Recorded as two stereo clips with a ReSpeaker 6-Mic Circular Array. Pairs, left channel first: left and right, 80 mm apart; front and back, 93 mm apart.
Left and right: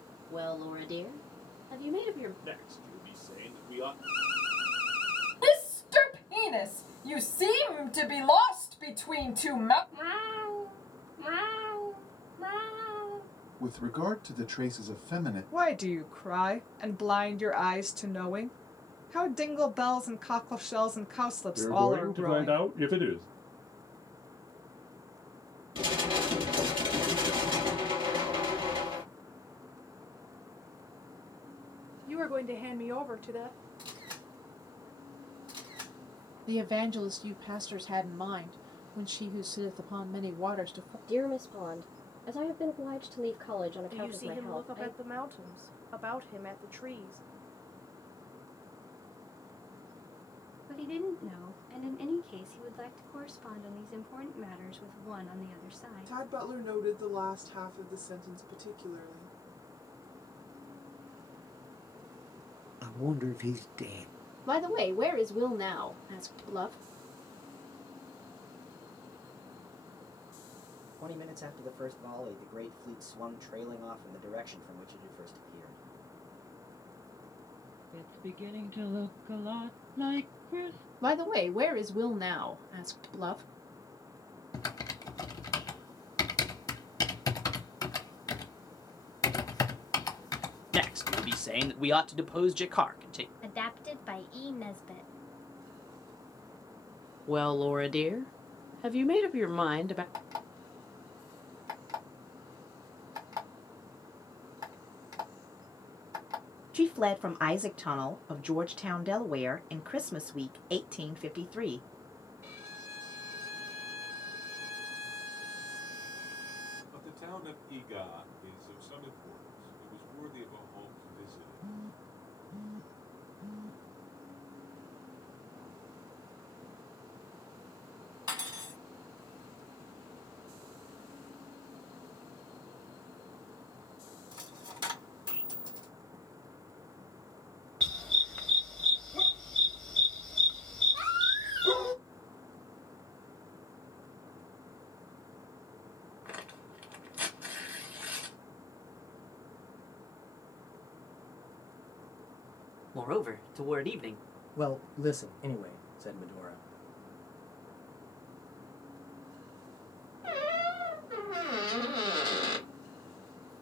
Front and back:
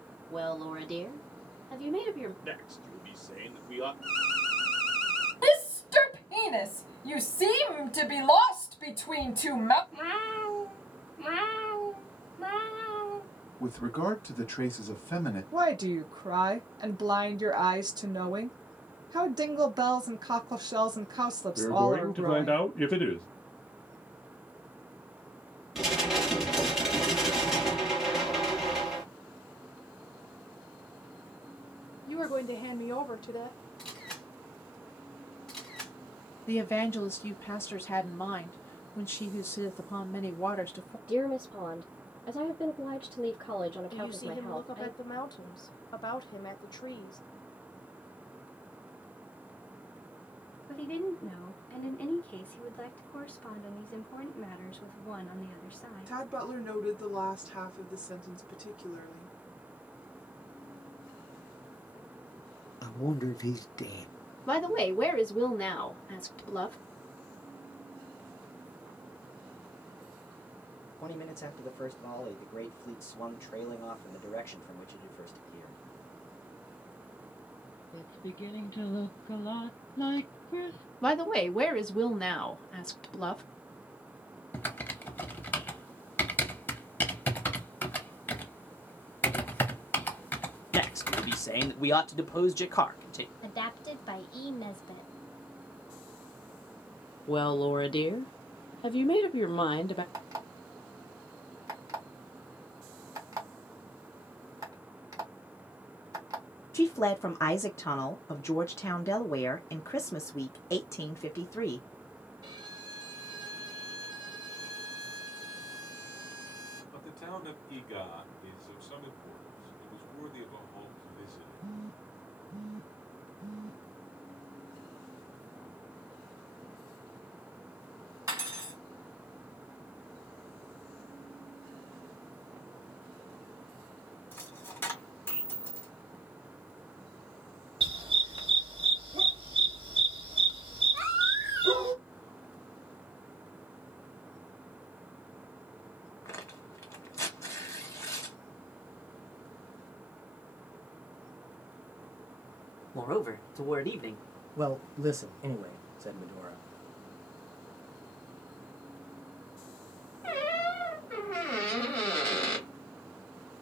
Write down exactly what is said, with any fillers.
Well, Laura dear, have you made up your... Next, you'll be saying that we ought... Mister Penis, you seem to be lost between two mountains. With regard to the traces of feminine... Why do you cry and blind your eyes to knowing? How dingle bells and cockle shells and cowslips We're all are growing. We're going to find out if it is. You are going to hand me over to that. The evangelist you pastors had in mind, when she who sitteth upon many waters to... Dear Miss Pond, as I have been obliged to leave college on account of my health... You see him look up I... at the mountains, about him at the trees. But he didn't know, and in any case he would like to correspond on these important matters with one on the other side. Tad Butler noted the last half of the sentence particularly. I wonder if he's dead. By the way, where is Will now? Asked Bluff. Twenty minutes after the first volley, the great fleet swung trailing off in the direction from which it had first appeared. It's beginning to look a lot like Chris. By the way, where is Will now? Asked Bluff. Next, we'll be saying that we ought to depose Jacquard and take... Adapted by E. Nesbitt. Well, Laura dear, have you made up your mind about... She fled from Isaac Tunnel of Georgetown, Delaware in Christmas week, eighteen fifty-three. But the town of Egat is of some importance. It was worthy of a home to visit. Moreover, toward evening... Well, listen, anyway, said Medora.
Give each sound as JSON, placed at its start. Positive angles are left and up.
{"t": 0.3, "sound": "a woman speaking", "azimuth_deg": -95, "distance_m": 1.7}
{"t": 2.4, "sound": "a man speaking", "azimuth_deg": -95, "distance_m": 1.4}
{"t": 4.0, "sound": "an alarm", "azimuth_deg": -70, "distance_m": 1.4}
{"t": 5.4, "sound": "a shout", "azimuth_deg": 45, "distance_m": 0.7}
{"t": 9.9, "sound": "a cat meowing", "azimuth_deg": -100, "distance_m": 0.8}
{"t": 13.6, "sound": "a man speaking", "azimuth_deg": -65, "distance_m": 1.4}
{"t": 15.5, "sound": "a woman speaking", "azimuth_deg": -170, "distance_m": 0.6}
{"t": 21.6, "sound": "a man speaking", "azimuth_deg": -75, "distance_m": 0.8}
{"t": 25.8, "sound": "dishes clattering", "azimuth_deg": -95, "distance_m": 1.4}
{"t": 32.1, "sound": "a woman speaking", "azimuth_deg": -30, "distance_m": 0.7}
{"t": 33.8, "sound": "a camera shutter", "azimuth_deg": -85, "distance_m": 1.4}
{"t": 36.5, "sound": "a woman speaking", "azimuth_deg": -65, "distance_m": 0.7}
{"t": 41.1, "sound": "a woman speaking", "azimuth_deg": -110, "distance_m": 1.2}
{"t": 43.9, "sound": "a woman speaking", "azimuth_deg": -30, "distance_m": 0.6}
{"t": 50.7, "sound": "a woman speaking", "azimuth_deg": -30, "distance_m": 0.9}
{"t": 56.1, "sound": "a woman speaking", "azimuth_deg": -105, "distance_m": 1.7}
{"t": 62.8, "sound": "a man speaking", "azimuth_deg": -40, "distance_m": 0.5}
{"t": 64.5, "sound": "a woman speaking", "azimuth_deg": -70, "distance_m": 1.4}
{"t": 71.0, "sound": "a man speaking", "azimuth_deg": -60, "distance_m": 1.1}
{"t": 77.9, "sound": "singing", "azimuth_deg": -45, "distance_m": 0.6}
{"t": 81.0, "sound": "a woman speaking", "azimuth_deg": -80, "distance_m": 0.8}
{"t": 84.5, "sound": "typing on a keyboard", "azimuth_deg": 60, "distance_m": 0.7}
{"t": 90.7, "sound": "a man speaking", "azimuth_deg": -20, "distance_m": 0.5}
{"t": 93.4, "sound": "a woman speaking", "azimuth_deg": 20, "distance_m": 0.9}
{"t": 97.3, "sound": "a woman speaking", "azimuth_deg": -10, "distance_m": 0.5}
{"t": 100.1, "sound": "an alarm clock", "azimuth_deg": -130, "distance_m": 1.0}
{"t": 106.7, "sound": "a woman speaking", "azimuth_deg": -30, "distance_m": 0.6}
{"t": 112.4, "sound": "a violin", "azimuth_deg": -140, "distance_m": 1.1}
{"t": 116.9, "sound": "a man speaking", "azimuth_deg": -80, "distance_m": 2.0}
{"t": 121.6, "sound": "a phone buzzing", "azimuth_deg": -135, "distance_m": 1.3}
{"t": 128.3, "sound": "cutlery clinking", "azimuth_deg": -125, "distance_m": 1.6}
{"t": 134.3, "sound": "a dropped coin", "azimuth_deg": -65, "distance_m": 0.9}
{"t": 137.8, "sound": "a dog barking", "azimuth_deg": 170, "distance_m": 0.9}
{"t": 140.9, "sound": "a baby crying", "azimuth_deg": -120, "distance_m": 0.8}
{"t": 146.2, "sound": "tearing paper", "azimuth_deg": -35, "distance_m": 0.8}
{"t": 152.9, "sound": "a man speaking", "azimuth_deg": -15, "distance_m": 0.8}
{"t": 154.6, "sound": "a man speaking", "azimuth_deg": 130, "distance_m": 0.6}
{"t": 160.2, "sound": "a squeak", "azimuth_deg": -70, "distance_m": 1.4}